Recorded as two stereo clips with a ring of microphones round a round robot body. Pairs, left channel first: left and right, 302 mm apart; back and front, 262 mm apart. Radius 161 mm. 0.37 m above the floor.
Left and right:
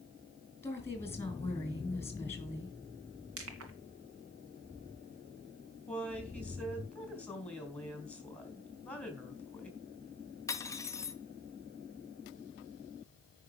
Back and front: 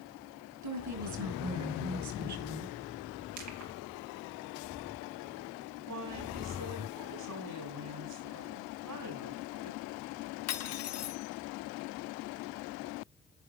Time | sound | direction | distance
0.6 | a woman speaking | 5° left | 3 m
3.4 | crushing | 40° right | 1.9 m
5.9 | a woman speaking | 5° left | 3.5 m
10.5 | cutlery clinking | 170° left | 1.0 m